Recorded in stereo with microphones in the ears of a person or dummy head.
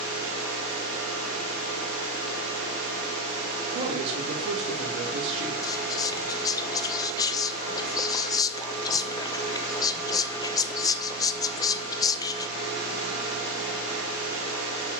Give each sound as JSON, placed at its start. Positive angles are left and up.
{"t": 3.8, "sound": "a man speaking", "side_deg": -50, "distance_m": 3.0}
{"t": 5.6, "sound": "whispering", "side_deg": 20, "distance_m": 0.6}